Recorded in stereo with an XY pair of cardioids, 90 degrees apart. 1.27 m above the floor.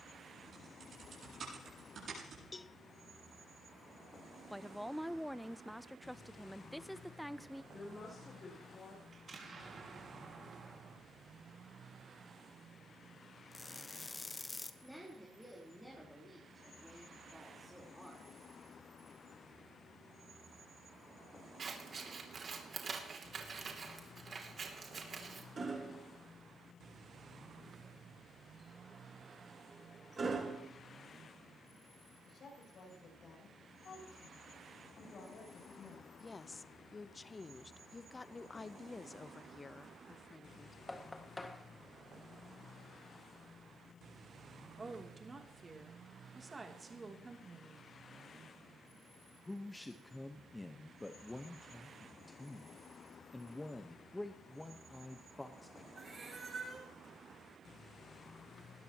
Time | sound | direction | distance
0.4 | typing on a keyboard | 55° right | 8 m
2.5 | a cowbell | 30° left | 0.6 m
4.5 | a woman speaking | 5° left | 0.6 m
7.7 | a woman speaking | 40° left | 6.5 m
9.1 | an explosion | 40° right | 5.5 m
13.5 | crushing | 25° left | 1.0 m
14.8 | a woman speaking | straight ahead | 4 m
21.6 | scissors | 45° right | 3 m
25.6 | hammering | 40° right | 3 m
32.2 | a woman speaking | 60° left | 8.5 m
36.2 | a woman speaking | 30° left | 0.9 m
40.9 | knocking | 20° left | 1.9 m
44.8 | a woman speaking | 30° right | 3 m
49.5 | a man speaking | 20° left | 1.1 m
56.0 | a cat meowing | 35° right | 8 m